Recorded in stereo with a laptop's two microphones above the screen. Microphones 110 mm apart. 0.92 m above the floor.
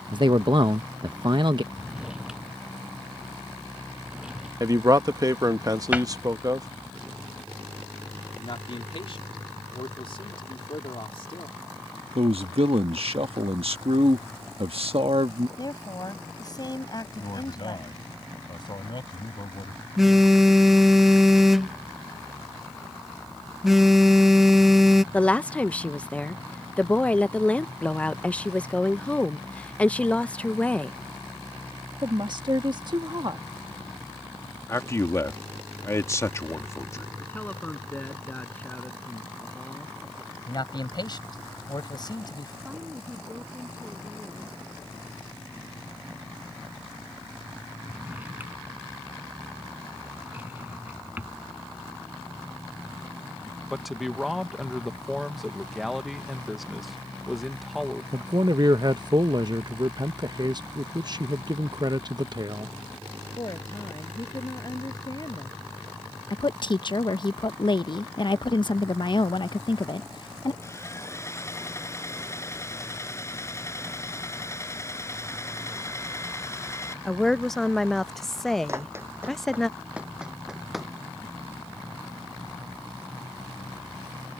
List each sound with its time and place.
0.1 s a man speaking: 45° right (ahead or behind)
1.7 s a drawer: 10° right (ahead or behind)
4.6 s a man speaking: 35° right (ahead or behind)
5.9 s a cupboard door: 15° right (ahead or behind)
8.4 s a man speaking: 55° left (ahead or behind)
12.2 s a man speaking: 60° right (ahead or behind)
15.6 s a woman speaking: 40° left (ahead or behind)
17.2 s a man speaking: 45° left (ahead or behind)
20.0 s a phone buzzing: 5° right (ahead or behind)
25.1 s a woman speaking: 10° left (ahead or behind)
32.0 s a woman speaking: 45° right (ahead or behind)
34.7 s a man speaking: 25° left (ahead or behind)
37.2 s a man speaking: 15° left (ahead or behind)
40.5 s a man speaking: 40° left (ahead or behind)
42.6 s a woman speaking: 15° right (ahead or behind)
47.8 s a drawer: 20° right (ahead or behind)
53.7 s a man speaking: centre (ahead or behind)
58.1 s a man speaking: 40° right (ahead or behind)
63.4 s a woman speaking: 35° left (ahead or behind)
66.3 s a woman speaking: 45° left (ahead or behind)
70.6 s sawing: 25° left (ahead or behind)
77.0 s a woman speaking: 5° left (ahead or behind)
78.7 s running footsteps: 25° right (ahead or behind); by 80.9 s centre (ahead or behind)